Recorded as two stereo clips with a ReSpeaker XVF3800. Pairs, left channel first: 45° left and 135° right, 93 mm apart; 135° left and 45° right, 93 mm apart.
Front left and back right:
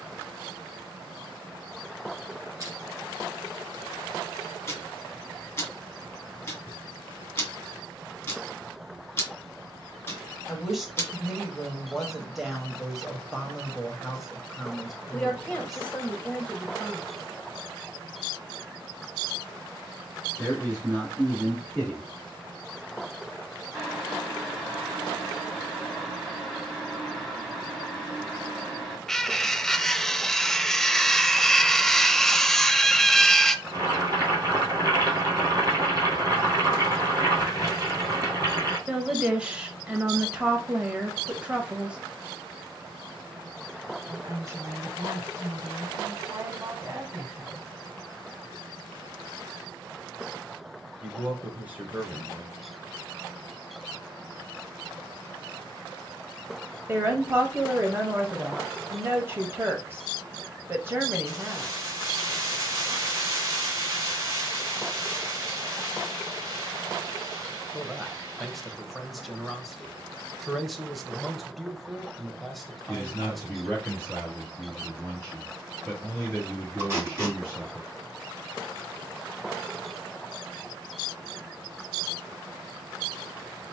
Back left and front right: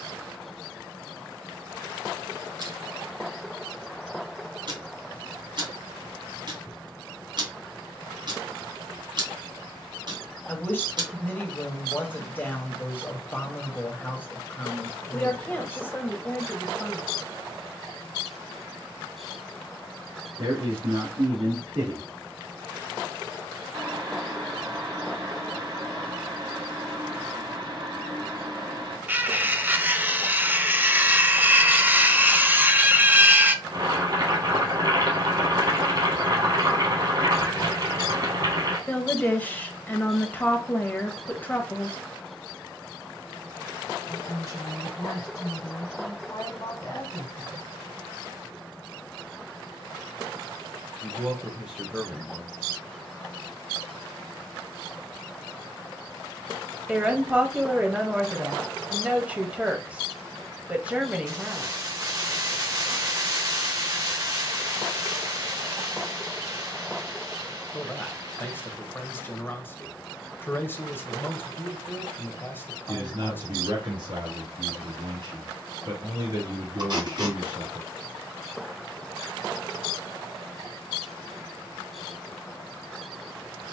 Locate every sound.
2.6 s crushing: 80° right, 3 m
4.7 s ticking: 20° right, 1.9 m
10.5 s a woman speaking: 140° left, 1.4 m
15.1 s a woman speaking: 100° left, 1.2 m
20.4 s a man speaking: 60° right, 3 m
23.7 s boiling: 45° right, 2 m
29.1 s cutlery clinking: 35° right, 0.5 m
33.6 s boiling: 85° right, 2.5 m
38.9 s a woman speaking: 165° left, 1.1 m
44.1 s a woman speaking: 170° left, 1.8 m
51.0 s a man speaking: 110° right, 0.9 m
56.9 s a woman speaking: 105° right, 1.1 m
61.2 s keys jangling: 85° right, 2 m
67.7 s a man speaking: 135° left, 0.9 m
72.9 s a man speaking: 65° right, 3 m
76.8 s tape being pulled: 75° right, 4 m